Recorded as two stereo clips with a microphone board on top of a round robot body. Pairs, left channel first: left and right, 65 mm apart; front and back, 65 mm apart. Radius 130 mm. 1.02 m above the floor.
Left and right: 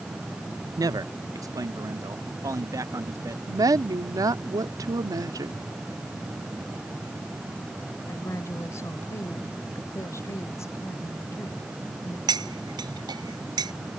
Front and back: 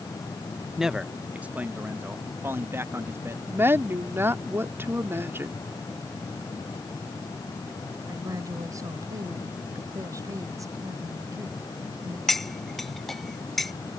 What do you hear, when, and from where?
0.8 s a man speaking: 95° right; by 3.4 s 130° right
3.5 s a woman speaking: 125° right
8.1 s a woman speaking: 140° left
12.3 s cutlery clinking: 85° right